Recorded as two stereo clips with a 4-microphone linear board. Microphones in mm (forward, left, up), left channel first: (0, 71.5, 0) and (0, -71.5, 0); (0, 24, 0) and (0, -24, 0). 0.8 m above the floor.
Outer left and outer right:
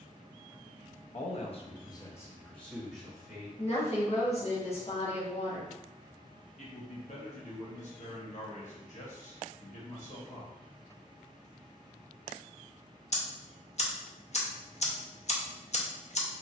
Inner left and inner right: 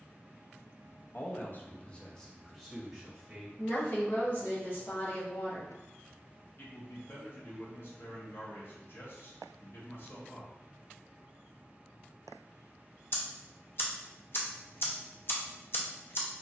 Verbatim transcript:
All else we possess and pursue shall fade. Nothing grows near this body of water. It would be better to do what Miss Berengaria suggests and give myself up.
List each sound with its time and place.
1.1 s a man speaking: 50° left (ahead or behind), 0.6 m; by 3.5 s 5° right (ahead or behind), 1.4 m
3.6 s a woman speaking: 50° left (ahead or behind), 1.3 m
6.6 s a man speaking: 55° left (ahead or behind), 1.1 m
13.1 s ticking: 50° left (ahead or behind), 0.5 m